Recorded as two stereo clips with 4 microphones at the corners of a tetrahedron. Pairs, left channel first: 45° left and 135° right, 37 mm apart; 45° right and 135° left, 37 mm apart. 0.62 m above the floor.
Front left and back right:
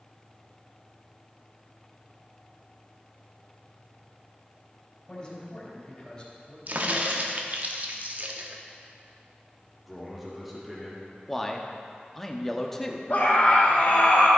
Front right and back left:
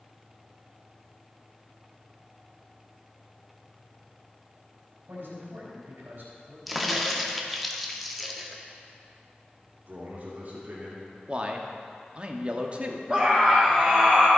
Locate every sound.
5.1 s a man speaking: 120° left, 3 m
6.7 s a crack: 135° right, 0.8 m
9.9 s a man speaking: 140° left, 1.8 m
11.3 s a man speaking: 120° left, 0.7 m
13.1 s a scream: 80° left, 2.5 m